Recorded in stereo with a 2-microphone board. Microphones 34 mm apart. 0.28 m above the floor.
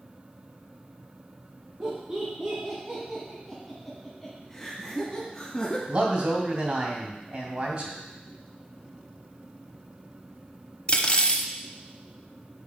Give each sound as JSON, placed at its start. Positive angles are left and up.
{"t": 1.8, "sound": "laughter", "side_deg": -40, "distance_m": 2.0}
{"t": 5.9, "sound": "a man speaking", "side_deg": -40, "distance_m": 2.0}
{"t": 10.9, "sound": "cutlery clinking", "side_deg": 35, "distance_m": 0.9}